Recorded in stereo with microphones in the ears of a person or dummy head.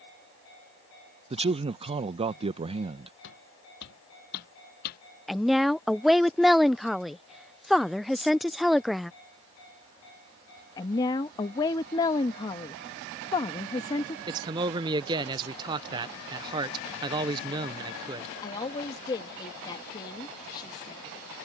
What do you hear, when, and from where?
1.3 s a man speaking: 35° right (ahead or behind)
3.2 s footsteps: 70° left (ahead or behind); by 5.0 s 60° left (ahead or behind)
5.3 s a woman speaking: centre (ahead or behind)
10.8 s a woman speaking: 25° left (ahead or behind)
14.3 s a man speaking: 20° right (ahead or behind)
18.4 s a woman speaking: 30° left (ahead or behind)